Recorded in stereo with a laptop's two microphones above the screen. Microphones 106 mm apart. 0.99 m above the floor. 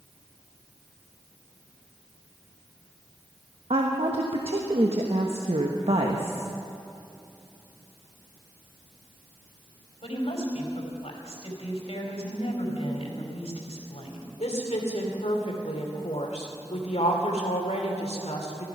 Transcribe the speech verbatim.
I wanted particularly to ask your advice. But he must be perplexed if the affair has never been in the least explained. This fits in perfectly, of course, with the author's already discussed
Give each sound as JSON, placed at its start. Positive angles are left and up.
{"t": 3.7, "sound": "a woman speaking", "side_deg": -70, "distance_m": 1.1}
{"t": 10.0, "sound": "a woman speaking", "side_deg": 70, "distance_m": 5.0}
{"t": 14.4, "sound": "a woman speaking", "side_deg": 85, "distance_m": 3.0}